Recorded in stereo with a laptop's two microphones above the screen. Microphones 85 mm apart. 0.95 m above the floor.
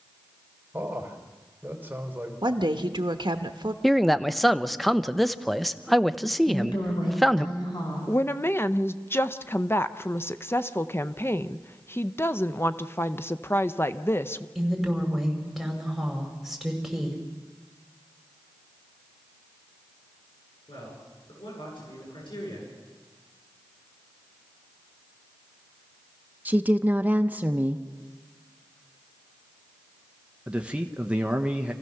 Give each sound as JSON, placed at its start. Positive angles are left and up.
{"t": 0.7, "sound": "a man speaking", "side_deg": -20, "distance_m": 4.0}
{"t": 2.4, "sound": "a woman speaking", "side_deg": -65, "distance_m": 0.9}
{"t": 3.8, "sound": "a man speaking", "side_deg": 0, "distance_m": 0.6}
{"t": 6.5, "sound": "a woman speaking", "side_deg": 60, "distance_m": 4.5}
{"t": 8.1, "sound": "a woman speaking", "side_deg": 30, "distance_m": 0.6}
{"t": 14.6, "sound": "a woman speaking", "side_deg": 0, "distance_m": 5.5}
{"t": 20.7, "sound": "a man speaking", "side_deg": 75, "distance_m": 10.0}
{"t": 26.4, "sound": "a woman speaking", "side_deg": -20, "distance_m": 0.5}
{"t": 30.5, "sound": "a man speaking", "side_deg": -15, "distance_m": 1.0}